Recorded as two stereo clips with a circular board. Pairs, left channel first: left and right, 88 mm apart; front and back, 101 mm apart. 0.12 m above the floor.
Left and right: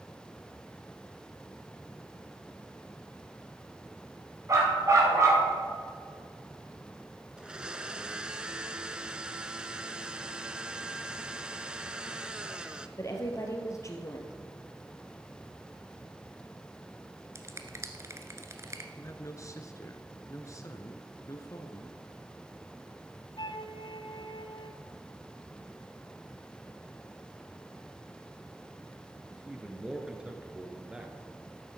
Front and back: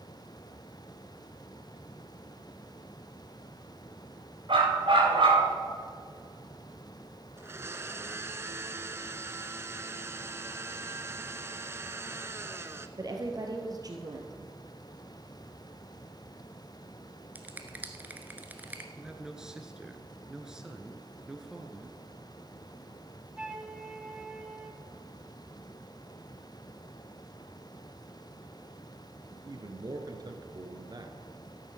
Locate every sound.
4.5 s a dog barking: 145° right, 5.5 m
7.4 s a blender: 155° right, 0.7 m
13.0 s a woman speaking: 135° left, 2.5 m
17.4 s a finger snap: 115° right, 1.3 m
19.0 s a man speaking: 100° left, 1.5 m
23.4 s a flute: 100° left, 1.1 m
29.3 s a man speaking: 165° right, 1.7 m